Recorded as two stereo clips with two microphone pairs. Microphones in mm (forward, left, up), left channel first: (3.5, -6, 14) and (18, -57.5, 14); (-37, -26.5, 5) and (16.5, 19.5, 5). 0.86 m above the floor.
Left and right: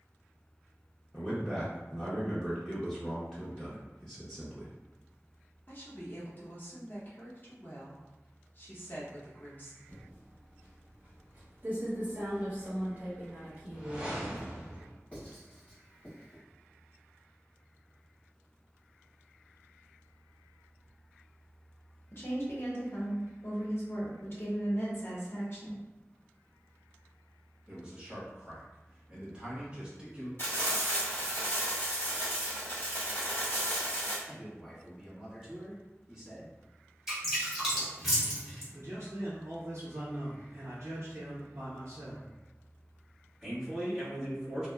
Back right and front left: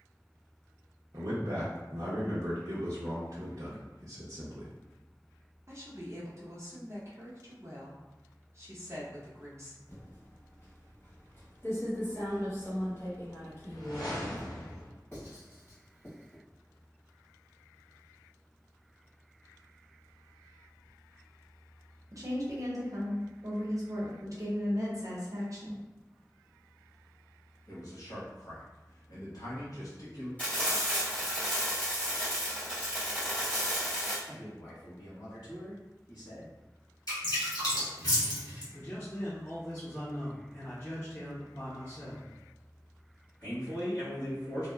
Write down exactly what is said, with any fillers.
I went back, and I remembered it was wrong to have done it, he said simply. I shall be able to assume that character well, she said with a grim smile. This is the sound of someone typing on a keyboard. Change began to come over his work, which gave him immense satisfaction. There was a sharp crack, and the tiny gesticulation. A good wife will be a mother to her, he said. But just then, all this was unknown, and I judged him by myself. Painfully and with enforced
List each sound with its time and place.
1.1 s a man speaking: 25° left, 0.5 m
5.7 s a woman speaking: 70° left, 0.7 m
9.9 s typing on a keyboard: 115° right, 1.2 m
13.7 s a whoosh: 145° right, 0.8 m
15.1 s writing: 170° left, 1.7 m
22.1 s a woman speaking: 70° left, 0.8 m
27.7 s a man speaking: 145° right, 1.0 m
30.4 s frying: 155° left, 1.5 m
34.3 s a man speaking: 155° right, 1.5 m
37.1 s dripping: 160° right, 1.6 m
38.7 s a man speaking: 80° right, 0.6 m
43.4 s a man speaking: 165° right, 1.4 m